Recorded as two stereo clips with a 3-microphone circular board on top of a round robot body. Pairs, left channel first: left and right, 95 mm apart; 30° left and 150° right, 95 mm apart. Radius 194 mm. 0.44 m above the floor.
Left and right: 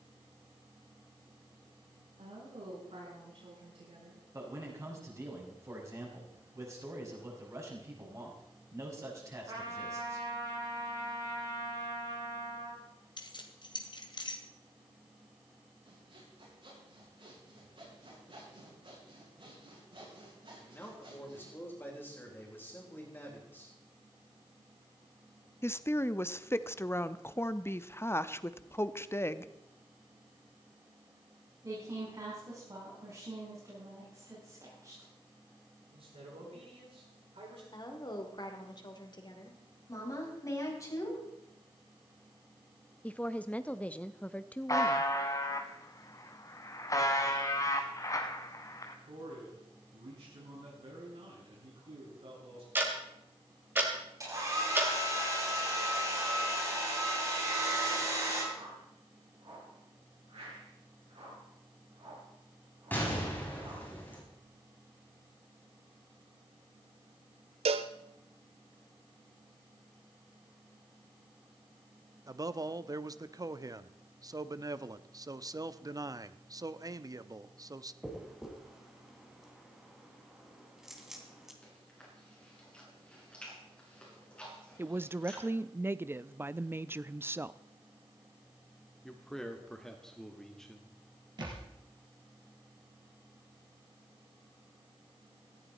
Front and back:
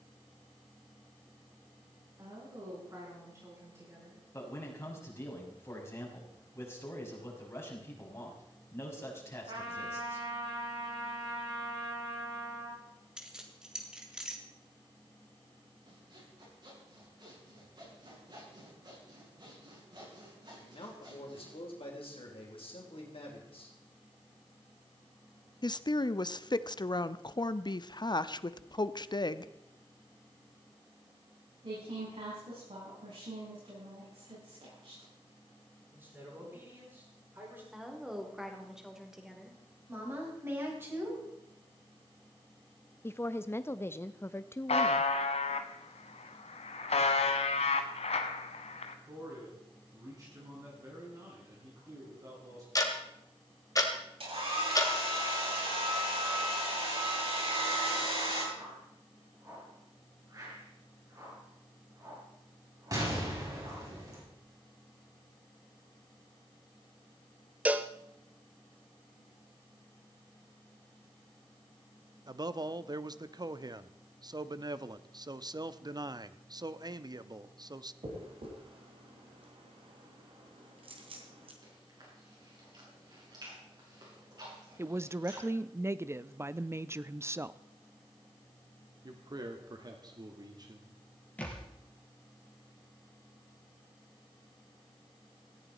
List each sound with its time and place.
2.2 s a woman speaking: 95° right, 8.5 m; by 4.2 s 85° right, 8.5 m
4.3 s a man speaking: 30° right, 5.5 m
9.5 s a trumpet: 130° right, 7.5 m
13.2 s keys jangling: 130° left, 2.0 m
15.9 s sawing: 115° right, 8 m
20.6 s a man speaking: 25° left, 3.5 m
25.6 s a woman speaking: 35° left, 0.9 m
31.6 s a woman speaking: 140° right, 6.5 m
35.9 s a man speaking: 85° right, 9.5 m
37.7 s a woman speaking: 125° left, 3 m
39.9 s a woman speaking: 145° left, 5 m
43.0 s a woman speaking: 35° left, 0.8 m
44.7 s a buzzer: 30° left, 0.6 m
49.0 s a man speaking: 100° right, 5.5 m
52.8 s ticking: 20° right, 2.5 m
54.2 s a hair dryer: 145° right, 9.5 m
58.5 s a whoosh: 95° right, 5.5 m
62.9 s an explosion: 160° left, 5.5 m
67.7 s a cowbell: 75° right, 0.6 m
72.3 s a man speaking: 125° right, 0.9 m
78.0 s a dropped coin: 175° right, 2.5 m
81.6 s chewing: 170° left, 6 m
84.8 s a woman speaking: 125° right, 0.7 m
89.0 s a man speaking: 175° left, 1.7 m
91.4 s a thud: 45° right, 3 m